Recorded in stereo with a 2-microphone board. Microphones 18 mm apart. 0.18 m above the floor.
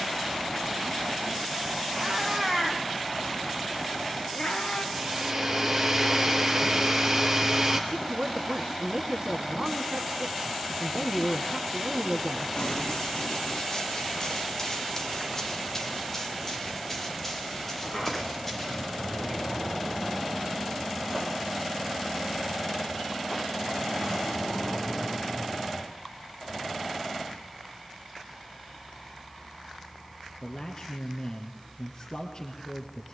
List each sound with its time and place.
1.9 s a cat meowing: 10° right (ahead or behind), 4.5 m; by 4.8 s 45° left (ahead or behind), 5 m
4.9 s a hair dryer: 20° right (ahead or behind), 3 m
7.9 s a woman speaking: 35° right (ahead or behind), 2.5 m
12.6 s running footsteps: 50° left (ahead or behind), 3 m; by 18.8 s 10° left (ahead or behind), 6.5 m
17.8 s a sliding door: 15° left (ahead or behind), 8 m
30.4 s a man speaking: 30° left (ahead or behind), 3.5 m